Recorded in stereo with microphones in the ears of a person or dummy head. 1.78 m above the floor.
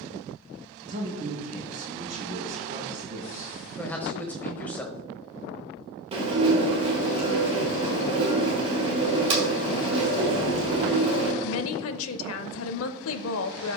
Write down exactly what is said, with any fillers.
Tell me who gives rituals like this. Perhaps you could speak yourself. Many country towns had a monthly ball throughout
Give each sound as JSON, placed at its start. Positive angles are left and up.
{"t": 0.9, "sound": "a man speaking", "side_deg": -35, "distance_m": 3.0}
{"t": 3.8, "sound": "a man speaking", "side_deg": 10, "distance_m": 1.1}
{"t": 6.1, "sound": "dishes clattering", "side_deg": -30, "distance_m": 1.6}
{"t": 11.4, "sound": "a woman speaking", "side_deg": 85, "distance_m": 0.6}